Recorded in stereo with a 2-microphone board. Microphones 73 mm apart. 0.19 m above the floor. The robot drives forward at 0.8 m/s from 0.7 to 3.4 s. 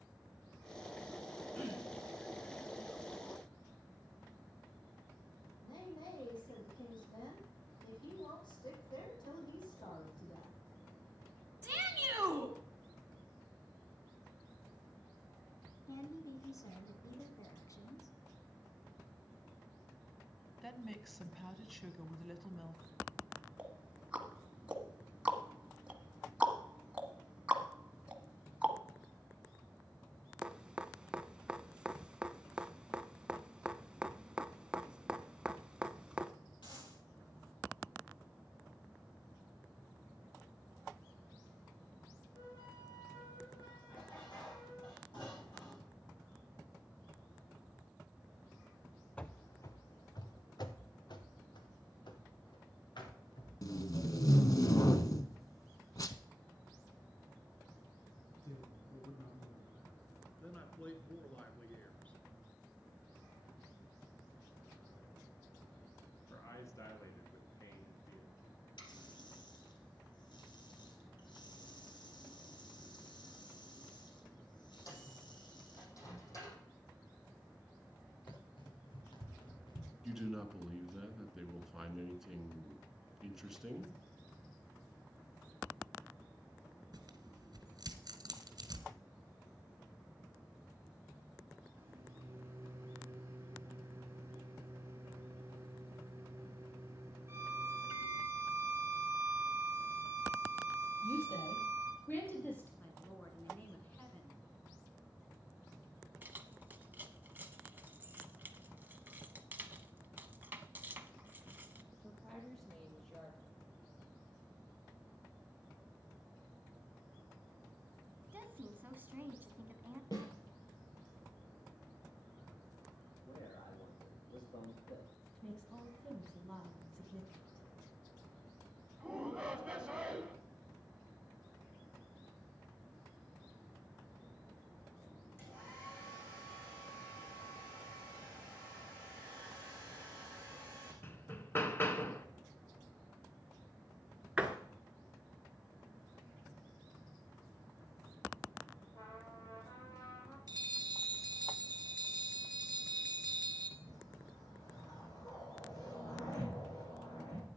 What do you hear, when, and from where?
1.6 s throat clearing: 20° left (ahead or behind), 6 m; by 2.1 s 25° left (ahead or behind), 5.5 m
5.6 s a woman speaking: 70° left (ahead or behind), 7 m
11.6 s a shout: 20° right (ahead or behind), 1.6 m
15.9 s a woman speaking: 45° left (ahead or behind), 2 m
20.6 s a woman speaking: centre (ahead or behind), 1.1 m
23.6 s ticking: 20° right (ahead or behind), 1.6 m
30.4 s dripping: 10° right (ahead or behind), 0.6 m
36.6 s a dropped coin: 75° left (ahead or behind), 8 m
42.3 s a flute: 70° left (ahead or behind), 5.5 m
43.9 s dishes clattering: 85° left, 7 m
49.2 s running footsteps: 15° left (ahead or behind), 0.7 m; by 53.5 s 80° left, 4.5 m
53.6 s tape being pulled: 55° left (ahead or behind), 0.8 m
58.4 s a man speaking: 40° left (ahead or behind), 6.5 m
60.4 s a man speaking: 15° left (ahead or behind), 2.5 m
66.3 s a man speaking: 40° left (ahead or behind), 3 m
68.8 s a running tap: 75° left (ahead or behind), 3 m
74.9 s a microwave: 45° left (ahead or behind), 4.5 m
78.3 s running footsteps: 90° left, 4.5 m; by 79.9 s 75° left (ahead or behind), 4 m
80.0 s a man speaking: 5° right (ahead or behind), 1.8 m
86.9 s tearing paper: 60° right (ahead or behind), 1.3 m
91.8 s a microwave: 35° right (ahead or behind), 1.3 m
97.3 s a violin: 30° right (ahead or behind), 3 m
101.0 s a woman speaking: 25° left (ahead or behind), 5 m
102.8 s a woman speaking: 20° left (ahead or behind), 2.5 m
106.2 s keys jangling: 25° right (ahead or behind), 0.8 m
111.9 s a woman speaking: 5° left (ahead or behind), 3.5 m
118.2 s a woman speaking: 25° right (ahead or behind), 1.3 m
120.1 s a snare drum: 60° left (ahead or behind), 5 m
123.2 s a man speaking: 75° left (ahead or behind), 7.5 m
125.3 s a woman speaking: 10° left (ahead or behind), 2.0 m
129.0 s a shout: 10° right (ahead or behind), 1.6 m
135.4 s a hair dryer: 30° left (ahead or behind), 7.5 m
141.0 s hammering: 30° left (ahead or behind), 0.9 m
144.4 s a door slam: 15° right (ahead or behind), 1.6 m
148.9 s a trumpet: 50° left (ahead or behind), 7.5 m
150.5 s a bell: 60° right (ahead or behind), 1.4 m
153.8 s a whoosh: 55° left (ahead or behind), 5 m